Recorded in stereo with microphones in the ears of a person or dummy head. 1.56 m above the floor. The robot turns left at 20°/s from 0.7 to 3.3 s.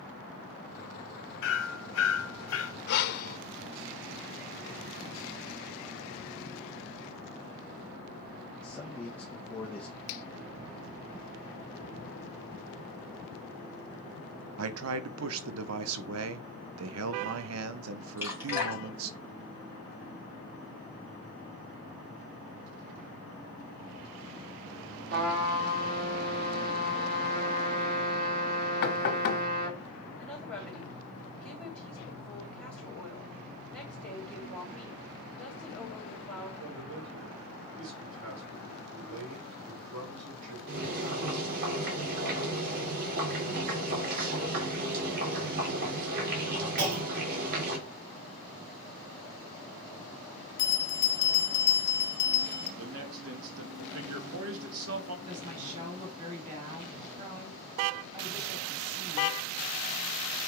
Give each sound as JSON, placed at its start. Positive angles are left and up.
{"t": 1.4, "sound": "hammering", "side_deg": 55, "distance_m": 1.0}
{"t": 2.9, "sound": "breathing", "side_deg": 60, "distance_m": 0.7}
{"t": 8.6, "sound": "a man speaking", "side_deg": 0, "distance_m": 1.5}
{"t": 10.1, "sound": "a finger snap", "side_deg": 75, "distance_m": 0.7}
{"t": 14.6, "sound": "a man speaking", "side_deg": -85, "distance_m": 0.7}
{"t": 18.2, "sound": "dripping", "side_deg": -20, "distance_m": 1.9}
{"t": 25.1, "sound": "a trumpet", "side_deg": -50, "distance_m": 3.0}
{"t": 28.8, "sound": "knocking", "side_deg": 60, "distance_m": 1.0}
{"t": 30.2, "sound": "a woman speaking", "side_deg": 0, "distance_m": 3.0}
{"t": 36.6, "sound": "a man speaking", "side_deg": -60, "distance_m": 4.5}
{"t": 40.7, "sound": "boiling", "side_deg": -45, "distance_m": 3.5}
{"t": 46.8, "sound": "a clunk", "side_deg": -45, "distance_m": 4.5}
{"t": 50.6, "sound": "a bell", "side_deg": 45, "distance_m": 0.9}
{"t": 52.8, "sound": "a man speaking", "side_deg": -75, "distance_m": 1.8}
{"t": 55.2, "sound": "a woman speaking", "side_deg": -35, "distance_m": 4.0}